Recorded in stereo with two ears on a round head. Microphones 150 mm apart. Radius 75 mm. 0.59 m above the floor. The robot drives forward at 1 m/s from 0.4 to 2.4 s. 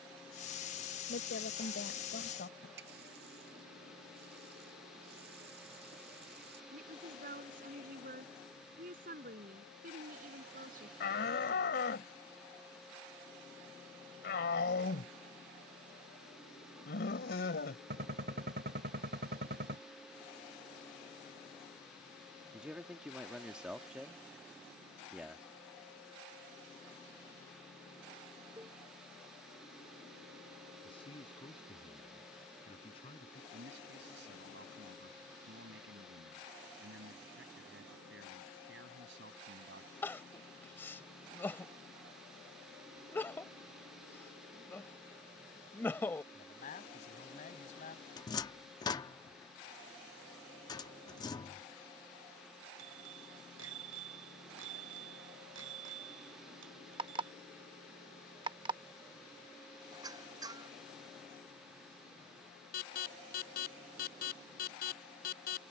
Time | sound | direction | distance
1.1 | a woman speaking | 70° left (ahead or behind) | ?
2.8 | a running tap | 65° right (ahead or behind) | ?
6.7 | a woman speaking | 50° right (ahead or behind) | ?
11.0 | a shout | 65° left (ahead or behind) | ?
17.9 | a gunshot | 65° right (ahead or behind) | ?
22.5 | a man speaking | 5° right (ahead or behind) | ?
28.6 | a cowbell | 15° right (ahead or behind) | ?
30.8 | a man speaking | 35° left (ahead or behind) | ?
33.5 | a man speaking | 80° right | ?
40.0 | crying | 15° left (ahead or behind) | ?
46.3 | a man speaking | 45° left (ahead or behind) | ?
48.2 | a cupboard door | 25° left (ahead or behind) | ?
52.8 | a bicycle bell | 85° right | ?
57.0 | an alarm clock | 30° right (ahead or behind) | ?
59.9 | a squeak | 25° right (ahead or behind) | ?
62.7 | an alarm | 60° left (ahead or behind) | ?